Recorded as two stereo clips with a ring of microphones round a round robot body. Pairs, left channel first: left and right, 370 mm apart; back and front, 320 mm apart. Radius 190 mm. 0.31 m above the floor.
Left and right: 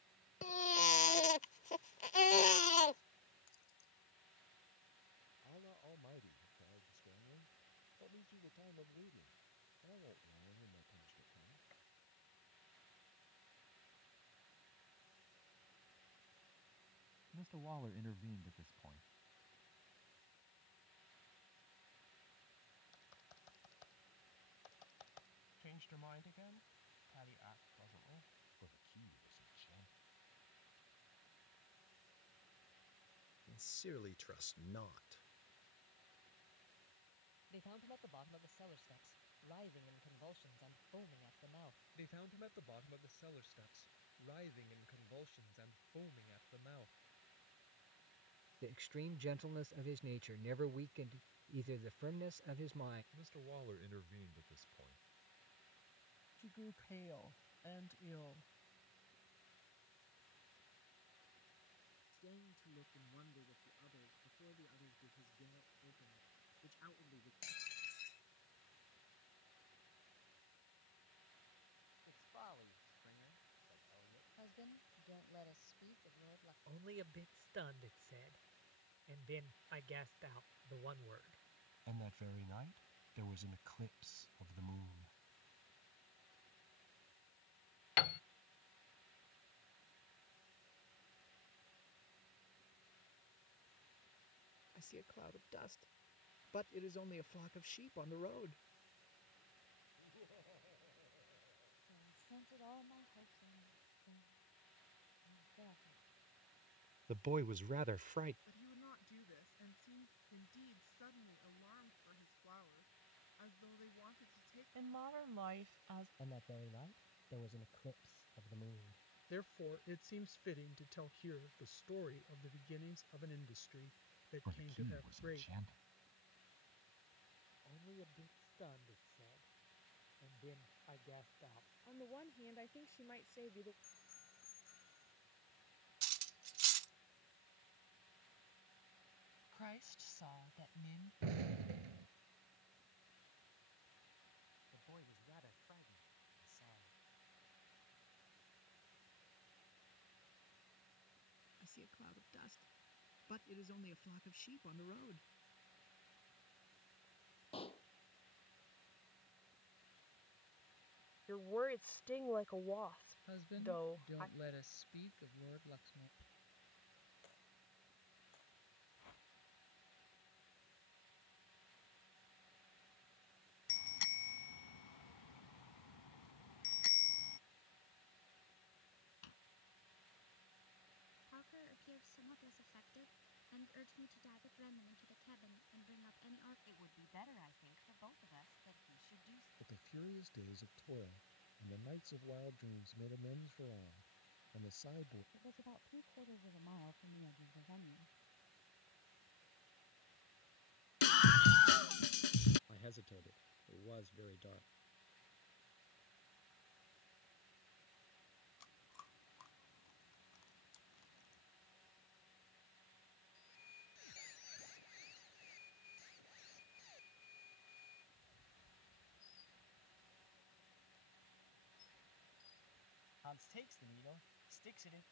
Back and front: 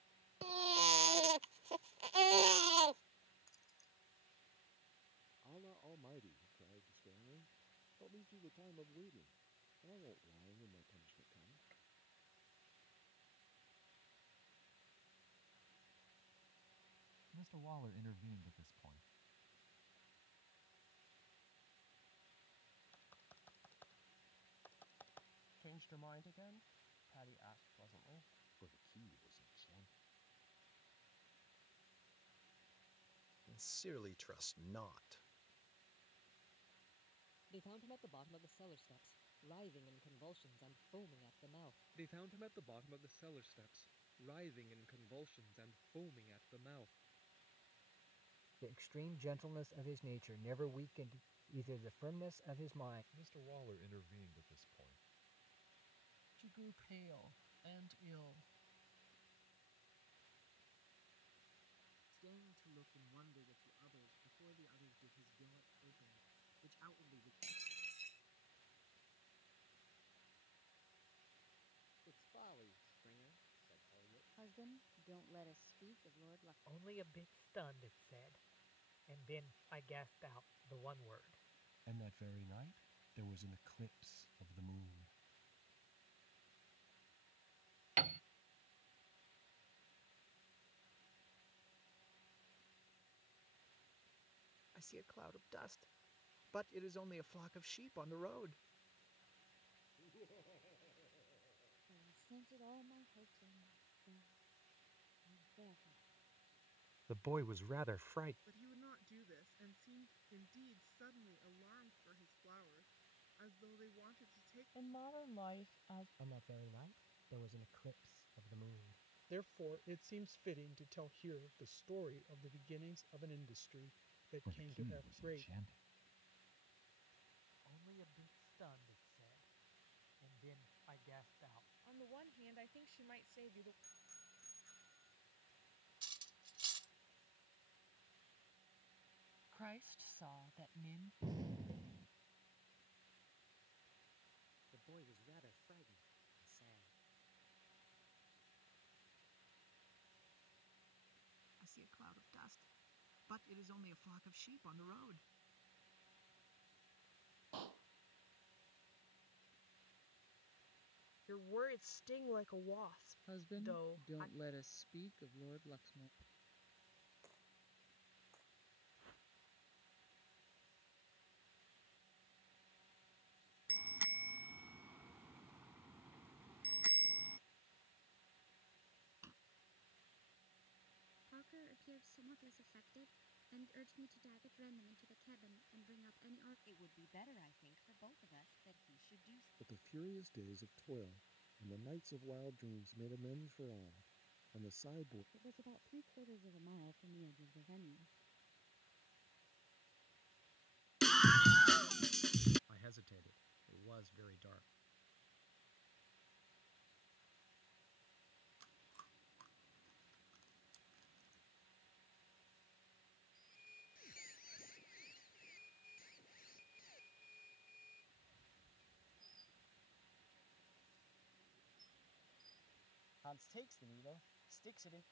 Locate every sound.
0.4 s a baby crying: 45° left
3.5 s keys jangling: 100° left
5.4 s a man speaking: 85° left
11.7 s a gunshot: 60° left
17.3 s a man speaking: 5° right
22.9 s typing on a keyboard: 95° left
25.6 s a woman speaking: 105° left
28.6 s a man speaking: 100° left
33.5 s a man speaking: 90° left
37.5 s a man speaking: 105° left
42.0 s a man speaking: 85° left
48.6 s a man speaking: 75° right
53.1 s a man speaking: 50° right
56.4 s a woman speaking: 5° left
62.1 s a man speaking: 35° left
67.4 s dishes clattering: 70° left
72.1 s a man speaking: 115° left
74.4 s a woman speaking: 85° left
76.7 s a man speaking: 100° right
81.9 s a man speaking: 60° right
88.0 s a piano: 70° left
94.8 s a man speaking: 95° left
100.0 s laughter: 110° left
101.9 s a woman speaking: 65° left
107.1 s a man speaking: 70° right
108.5 s a woman speaking: 55° left
114.8 s a woman speaking: 110° right
116.2 s a man speaking: 20° left
119.3 s a woman speaking: 55° left
124.5 s a man speaking: 65° right
127.7 s a man speaking: 15° left
131.8 s a woman speaking: 5° left
133.8 s a bicycle bell: 90° left
136.0 s cutlery clinking: 70° right
139.5 s a woman speaking: 85° left
141.2 s an explosion: 80° right
144.7 s a man speaking: 60° left
151.6 s a man speaking: 20° left
157.5 s a pop: 15° left
161.3 s a woman speaking: 175° left
163.3 s a woman speaking: 100° left
166.2 s a dropped coin: 80° left
169.0 s a whoosh: 45° left
173.7 s a bicycle bell: 85° left
179.2 s a drawer: 80° left
181.3 s a woman speaking: 60° left
186.7 s a woman speaking: 115° left
189.6 s a man speaking: 80° left
195.3 s a woman speaking: 60° left
201.0 s a scream: 90° left
202.7 s a man speaking: 15° left
208.6 s chewing: 50° left
213.3 s a squeak: 115° left
218.2 s a squeak: 65° left
223.2 s a man speaking: 105° left